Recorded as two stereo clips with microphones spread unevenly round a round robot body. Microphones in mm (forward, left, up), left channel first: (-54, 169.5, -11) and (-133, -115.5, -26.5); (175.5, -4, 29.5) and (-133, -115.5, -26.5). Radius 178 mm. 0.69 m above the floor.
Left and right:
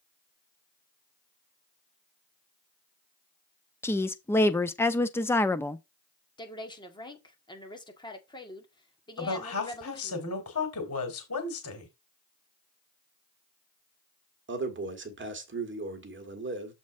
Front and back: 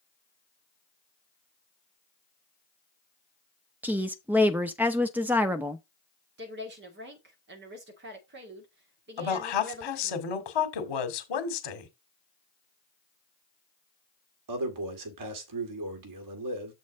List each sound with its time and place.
3.8 s a woman speaking: 150° left, 0.5 m
6.4 s a woman speaking: 150° left, 1.9 m
9.2 s a woman speaking: 20° left, 2 m
14.5 s a man speaking: 155° right, 1.8 m